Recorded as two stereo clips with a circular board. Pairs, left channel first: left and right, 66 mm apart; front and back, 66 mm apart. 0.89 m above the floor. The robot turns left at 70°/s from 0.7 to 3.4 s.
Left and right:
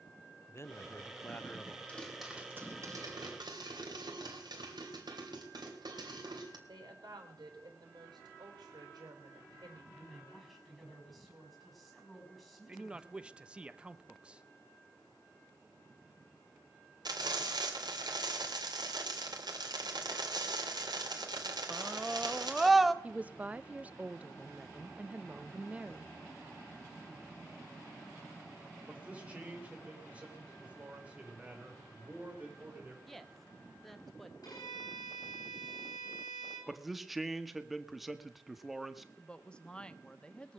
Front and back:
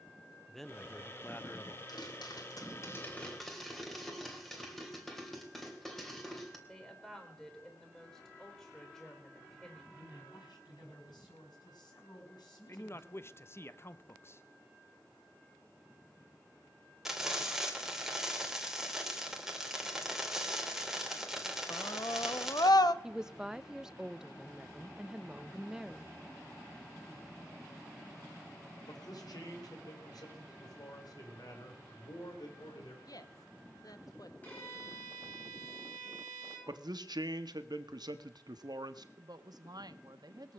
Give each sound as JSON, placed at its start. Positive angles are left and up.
{"t": 0.5, "sound": "a man speaking", "azimuth_deg": 80, "distance_m": 0.7}
{"t": 1.9, "sound": "a pop", "azimuth_deg": 20, "distance_m": 3.0}
{"t": 6.7, "sound": "a woman speaking", "azimuth_deg": -80, "distance_m": 4.0}
{"t": 9.9, "sound": "a man speaking", "azimuth_deg": 0, "distance_m": 6.5}
{"t": 12.7, "sound": "a man speaking", "azimuth_deg": -25, "distance_m": 0.7}
{"t": 17.1, "sound": "frying", "azimuth_deg": -95, "distance_m": 2.5}
{"t": 21.7, "sound": "a scream", "azimuth_deg": -5, "distance_m": 1.1}
{"t": 23.0, "sound": "a woman speaking", "azimuth_deg": -110, "distance_m": 0.5}
{"t": 28.9, "sound": "a man speaking", "azimuth_deg": -20, "distance_m": 4.5}
{"t": 33.1, "sound": "a woman speaking", "azimuth_deg": 0, "distance_m": 1.2}
{"t": 34.4, "sound": "a violin", "azimuth_deg": 65, "distance_m": 7.5}
{"t": 36.7, "sound": "a man speaking", "azimuth_deg": 180, "distance_m": 1.2}
{"t": 39.2, "sound": "a woman speaking", "azimuth_deg": 165, "distance_m": 1.0}